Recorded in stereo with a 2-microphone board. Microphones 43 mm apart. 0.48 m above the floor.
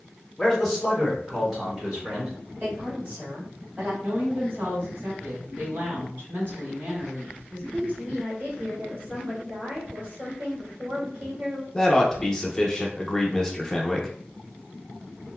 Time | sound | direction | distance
0.4 | a man speaking | 5° left (ahead or behind) | 1.5 m
2.6 | a woman speaking | 45° right (ahead or behind) | 1.9 m
4.0 | a woman speaking | 50° right (ahead or behind) | 1.9 m
7.7 | a woman speaking | 50° right (ahead or behind) | 1.7 m
11.7 | a man speaking | 15° left (ahead or behind) | 0.7 m